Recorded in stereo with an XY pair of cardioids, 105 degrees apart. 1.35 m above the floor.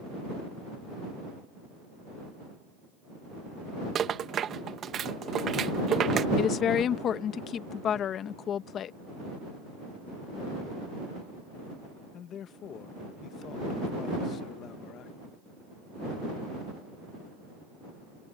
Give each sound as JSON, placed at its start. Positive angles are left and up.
{"t": 4.0, "sound": "a rattle", "azimuth_deg": -55}
{"t": 6.4, "sound": "a woman speaking", "azimuth_deg": 65}
{"t": 12.1, "sound": "a man speaking", "azimuth_deg": 65}